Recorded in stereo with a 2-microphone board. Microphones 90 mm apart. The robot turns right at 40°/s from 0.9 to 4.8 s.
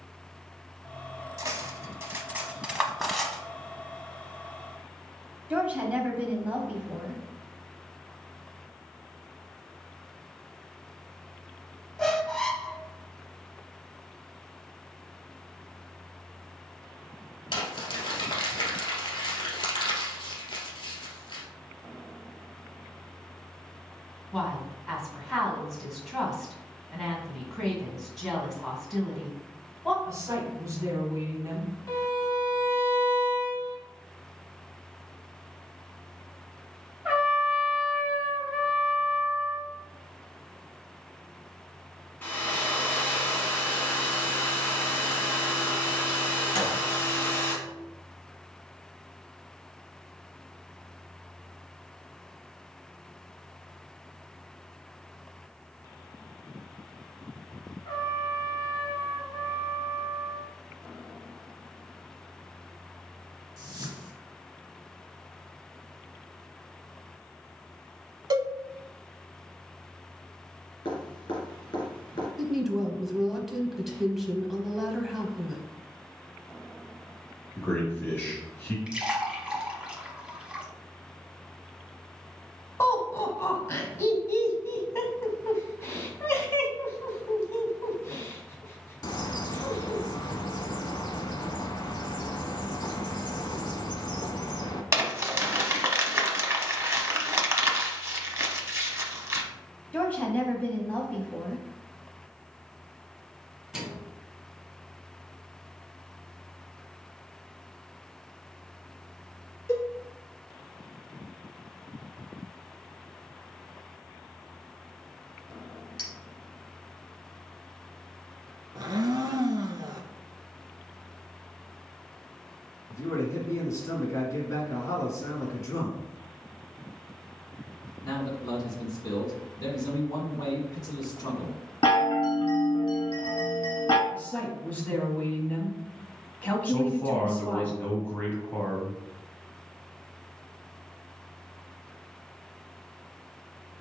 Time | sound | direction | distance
1.4 | cutlery clinking | 45° right (ahead or behind) | 0.7 m
5.5 | a woman speaking | 15° right (ahead or behind) | 1.0 m
12.0 | a squeak | 5° left (ahead or behind) | 0.5 m
17.5 | crumpling | 75° left (ahead or behind) | 1.8 m
24.3 | a woman speaking | 5° left (ahead or behind) | 1.9 m
30.1 | a woman speaking | 40° right (ahead or behind) | 1.6 m
31.9 | a violin | 45° left (ahead or behind) | 2.5 m
37.0 | a trumpet | 15° right (ahead or behind) | 1.5 m
42.2 | a hair dryer | 25° left (ahead or behind) | 2 m
46.5 | a gunshot | 50° left (ahead or behind) | 0.9 m
57.9 | a trumpet | 60° left (ahead or behind) | 2.5 m
63.6 | a whoosh | 55° right (ahead or behind) | 1.7 m
68.3 | a cowbell | 55° right (ahead or behind) | 0.5 m
70.8 | dripping | 65° left (ahead or behind) | 2.5 m
72.4 | a woman speaking | 5° right (ahead or behind) | 1.0 m
77.6 | a man speaking | 25° left (ahead or behind) | 1.1 m
78.9 | a splash | 10° right (ahead or behind) | 1.2 m
82.8 | laughter | 30° left (ahead or behind) | 1.2 m
89.0 | a bird | 60° left (ahead or behind) | 0.5 m
94.9 | crumpling | 35° right (ahead or behind) | 0.8 m
99.9 | a woman speaking | 15° left (ahead or behind) | 1.2 m
103.7 | a microwave | 5° right (ahead or behind) | 1.5 m
109.7 | a cowbell | 35° left (ahead or behind) | 1.4 m
116.0 | a clink | 70° left (ahead or behind) | 1.4 m
118.8 | a blender | 50° right (ahead or behind) | 0.6 m
122.9 | a man speaking | 40° left (ahead or behind) | 2.5 m
128.0 | a man speaking | 50° left (ahead or behind) | 1.7 m
131.8 | a chime | 75° left (ahead or behind) | 0.7 m
134.1 | a woman speaking | 20° left (ahead or behind) | 1.5 m
136.7 | a man speaking | 20° left (ahead or behind) | 1.4 m